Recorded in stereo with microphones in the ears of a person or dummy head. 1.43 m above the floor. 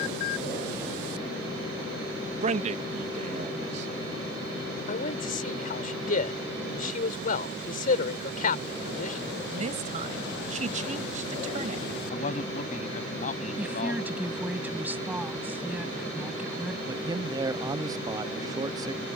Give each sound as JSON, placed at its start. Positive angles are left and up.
{"t": 2.4, "sound": "a man speaking", "side_deg": -45}
{"t": 4.9, "sound": "a man speaking", "side_deg": 45}
{"t": 9.5, "sound": "a woman speaking", "side_deg": -40}
{"t": 12.1, "sound": "a man speaking", "side_deg": 45}
{"t": 13.6, "sound": "a woman speaking", "side_deg": -5}
{"t": 16.9, "sound": "a man speaking", "side_deg": -15}